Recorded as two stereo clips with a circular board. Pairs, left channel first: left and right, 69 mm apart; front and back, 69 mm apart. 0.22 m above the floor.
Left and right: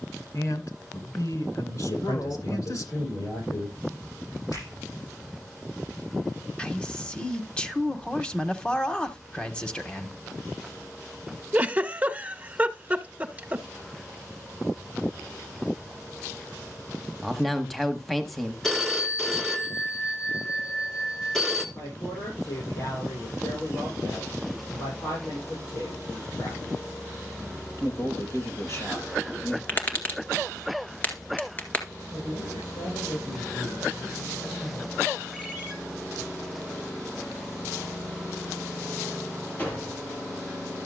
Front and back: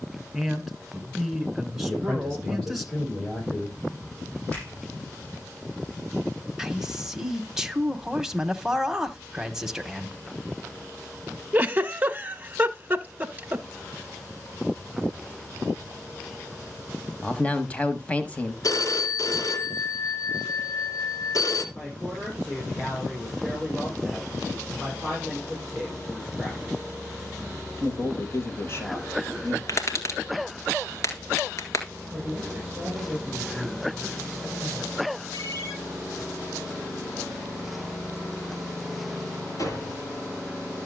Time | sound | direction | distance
0.3 | a man speaking | 95° left | 2.5 m
1.9 | a man speaking | 85° left | 8 m
4.5 | a finger snap | 70° left | 7 m
6.6 | a man speaking | 120° left | 0.9 m
11.5 | a giggle | 140° right | 0.7 m
17.2 | a man speaking | 10° left | 1.0 m
18.6 | a phone ringing | 5° left | 1.8 m
21.8 | a woman speaking | 75° left | 7.5 m
27.8 | a man speaking | 45° left | 5 m
29.7 | tapping | 30° left | 1.8 m
32.1 | a man speaking | 85° left | 5.5 m
35.3 | a ringtone | straight ahead | 4 m
39.6 | a gunshot | 35° left | 5.5 m